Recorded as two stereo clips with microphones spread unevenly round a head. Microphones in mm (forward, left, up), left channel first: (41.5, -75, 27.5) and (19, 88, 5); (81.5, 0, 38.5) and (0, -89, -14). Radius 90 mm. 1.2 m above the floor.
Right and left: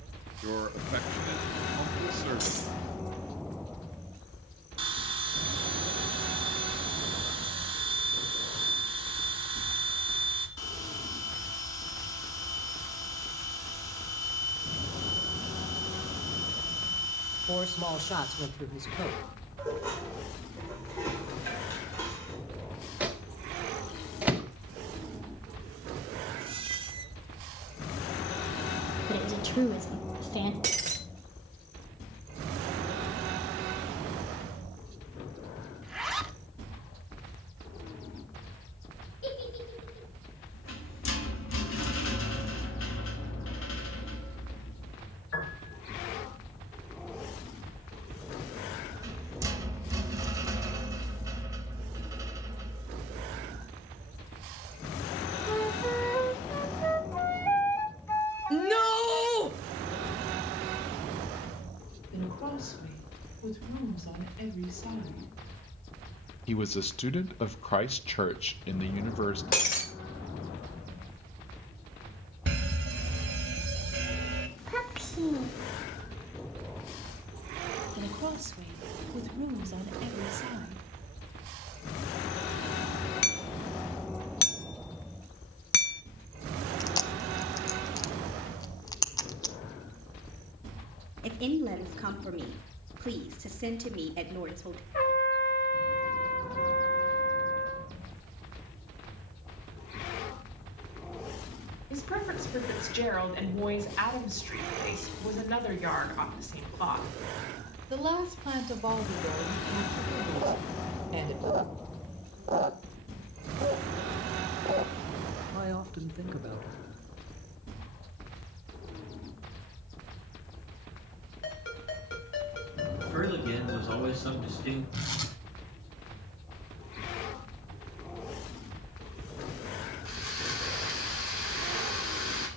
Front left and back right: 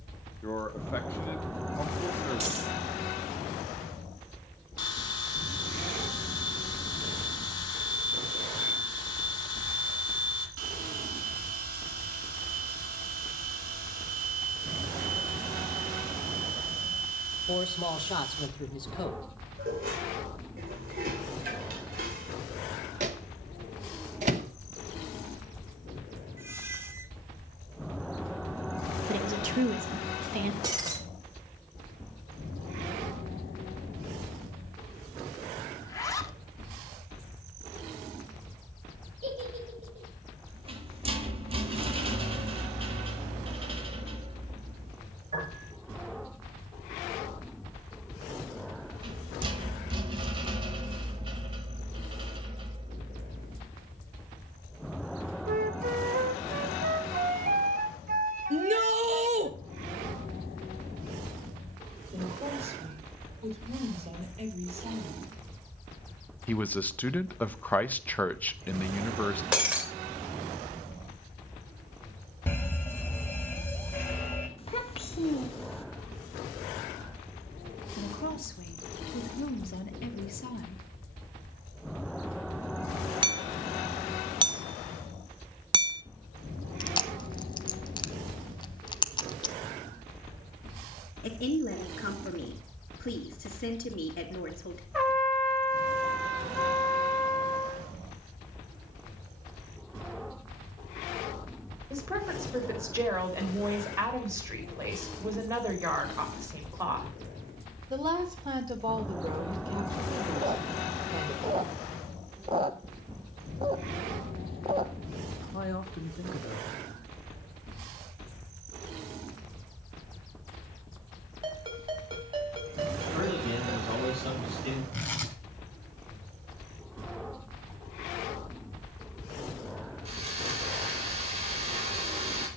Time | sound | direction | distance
0.4 | a man speaking | 130° left | 0.8 m
2.4 | a dropped coin | 95° right | 7.5 m
4.8 | a bell | 40° left | 1.7 m
10.6 | a bell | 155° right | 1.6 m
17.5 | a man speaking | 10° right | 1.8 m
19.6 | dishes clattering | 160° right | 2.5 m
23.0 | a microwave | straight behind | 0.8 m
26.4 | a squeak | 115° left | 0.6 m
29.1 | a woman speaking | 155° right | 1.6 m
30.6 | breaking glass | 150° left | 0.9 m
35.8 | a zipper | 5° left | 1.1 m
39.2 | a giggle | 105° right | 8 m
40.5 | a rattle | 90° right | 2 m
45.3 | a piano | 95° right | 8.5 m
48.8 | a rattle | 160° left | 1.0 m
55.5 | a flute | 140° right | 0.6 m
58.5 | a shout | 170° right | 1.2 m
62.1 | a woman speaking | 95° right | 4 m
66.5 | a man speaking | 30° right | 0.9 m
69.5 | breaking glass | 45° right | 3 m
72.5 | an alarm | 125° left | 1.2 m
74.6 | a child speaking | 5° left | 1.5 m
78.0 | a woman speaking | 50° left | 1.7 m
83.2 | hammering | 70° right | 0.7 m
86.8 | chewing | 10° right | 0.9 m
91.2 | a woman speaking | 45° left | 2 m
94.9 | a trumpet | 50° right | 3 m
101.9 | a woman speaking | 65° right | 5 m
107.9 | a woman speaking | 160° left | 1.2 m
110.3 | a squeak | 155° left | 0.5 m
115.4 | a man speaking | 75° left | 1.2 m
121.4 | a ringtone | 80° right | 3 m
123.0 | a man speaking | 105° right | 8 m
124.9 | tearing paper | 25° right | 4 m
130.1 | sawing | 95° right | 4 m